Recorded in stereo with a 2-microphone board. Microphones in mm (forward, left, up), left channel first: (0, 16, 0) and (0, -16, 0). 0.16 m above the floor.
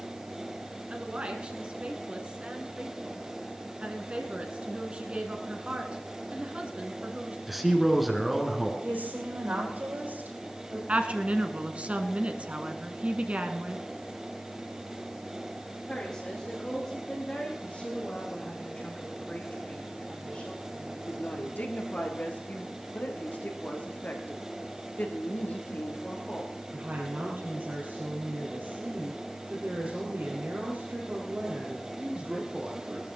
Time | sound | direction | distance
0.9 | a woman speaking | 40° right (ahead or behind) | 1.8 m
7.5 | a man speaking | 5° right (ahead or behind) | 2 m
8.8 | a woman speaking | 70° right (ahead or behind) | 6 m
10.9 | a woman speaking | 40° right (ahead or behind) | 1.4 m
15.9 | a woman speaking | 15° left (ahead or behind) | 9.5 m
17.6 | a woman speaking | 35° left (ahead or behind) | 7.5 m
21.0 | a woman speaking | 55° left (ahead or behind) | 2.5 m
26.7 | a woman speaking | 70° right (ahead or behind) | 4 m
32.0 | a man speaking | 35° right (ahead or behind) | 6 m